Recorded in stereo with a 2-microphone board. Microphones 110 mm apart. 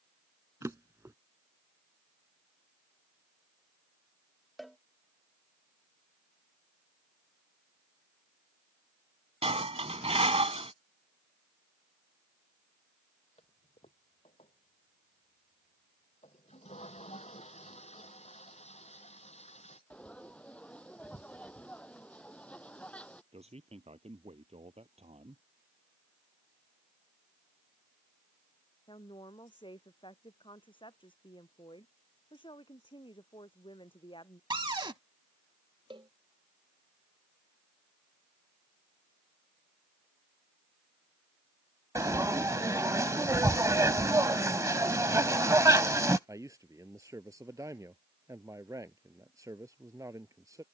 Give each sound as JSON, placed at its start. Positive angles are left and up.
{"t": 0.6, "sound": "a drawer", "side_deg": -30}
{"t": 4.6, "sound": "a cowbell", "side_deg": 0}
{"t": 9.4, "sound": "dishes clattering", "side_deg": -70}
{"t": 13.4, "sound": "a toilet flushing", "side_deg": 85}
{"t": 19.9, "sound": "frying", "side_deg": 10}
{"t": 23.3, "sound": "a man speaking", "side_deg": -75}
{"t": 28.9, "sound": "a woman speaking", "side_deg": 50}
{"t": 34.5, "sound": "a cupboard door", "side_deg": -45}
{"t": 35.9, "sound": "a cowbell", "side_deg": -50}
{"t": 42.0, "sound": "frying", "side_deg": -30}
{"t": 46.3, "sound": "a man speaking", "side_deg": -30}